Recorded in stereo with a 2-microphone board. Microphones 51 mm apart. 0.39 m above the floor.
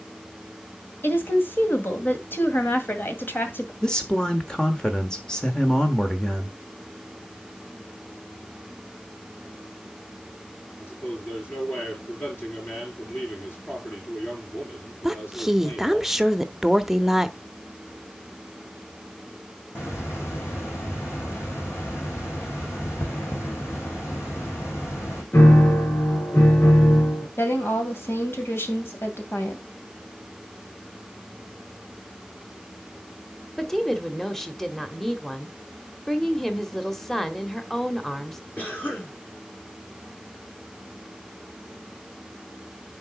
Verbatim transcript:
It is conceivable that two hermaphrodites attracted... This blind confidence set him onward again. I suppose there's no way of preventing a man from leaving his property to a young woman. But Keith, I'm sure that Dorothy liked... setting all the same traditions at defiance. But David would know she did not need one, bringing him his little son in her own arms.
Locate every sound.
1.0 s a woman speaking: 45° left (ahead or behind), 1.9 m
3.8 s a man speaking: 15° left (ahead or behind), 1.3 m
10.8 s a man speaking: 50° left (ahead or behind), 6.5 m
15.0 s a woman speaking: 5° right (ahead or behind), 0.8 m
19.8 s a hiss: 65° left (ahead or behind), 5 m
25.3 s a piano: 55° left (ahead or behind), 2 m
27.4 s a woman speaking: 55° left (ahead or behind), 2.5 m
33.6 s a woman speaking: 5° left (ahead or behind), 1.2 m
38.6 s a cough: 35° left (ahead or behind), 4.5 m